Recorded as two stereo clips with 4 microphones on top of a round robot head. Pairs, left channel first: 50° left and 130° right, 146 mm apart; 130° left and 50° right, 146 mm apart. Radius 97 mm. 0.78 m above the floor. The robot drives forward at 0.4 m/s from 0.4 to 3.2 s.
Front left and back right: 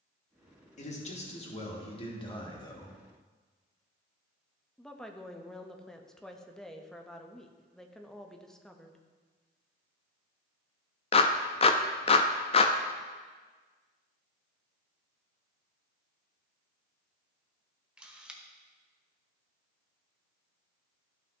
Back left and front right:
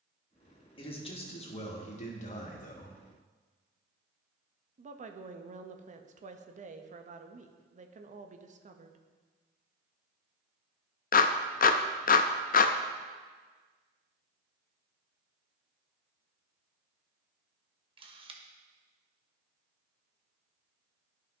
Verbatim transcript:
It is just as well he did die, though. But by going around the plants twice a day for about a week, they can all be discovered.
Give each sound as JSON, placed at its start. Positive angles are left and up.
{"t": 0.8, "sound": "a man speaking", "azimuth_deg": 80, "distance_m": 1.7}
{"t": 4.8, "sound": "a woman speaking", "azimuth_deg": -35, "distance_m": 0.8}
{"t": 11.1, "sound": "a clap", "azimuth_deg": 100, "distance_m": 0.5}
{"t": 18.0, "sound": "a camera shutter", "azimuth_deg": -50, "distance_m": 1.1}